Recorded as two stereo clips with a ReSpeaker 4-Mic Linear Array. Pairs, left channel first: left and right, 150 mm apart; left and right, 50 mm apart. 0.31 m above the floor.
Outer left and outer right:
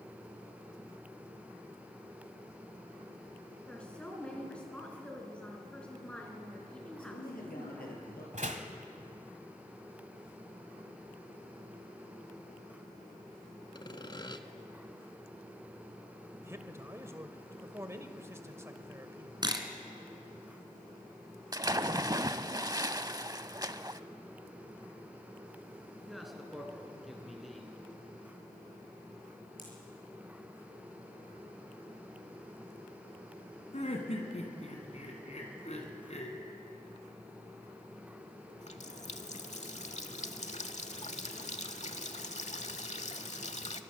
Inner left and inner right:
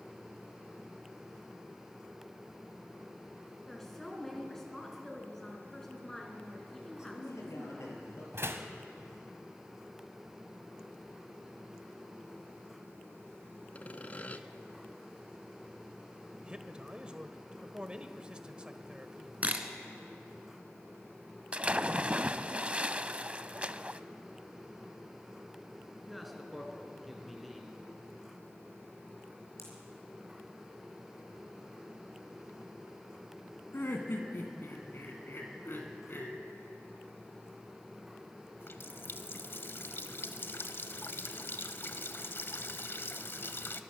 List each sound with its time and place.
3.7 s a woman speaking: 5° left (ahead or behind), 4.5 m
7.0 s a man speaking: 80° left, 6 m
8.3 s a door slam: 55° right (ahead or behind), 1.6 m
13.8 s sawing: 30° left (ahead or behind), 1.0 m
16.4 s a man speaking: 20° right (ahead or behind), 1.2 m
19.4 s a camera shutter: 30° right (ahead or behind), 1.7 m
21.5 s a splash: 25° right (ahead or behind), 0.6 m
26.0 s a man speaking: centre (ahead or behind), 3 m
29.6 s a pop: 70° left (ahead or behind), 6 m
33.7 s laughter: 50° left (ahead or behind), 3 m
38.6 s a running tap: 50° left (ahead or behind), 0.9 m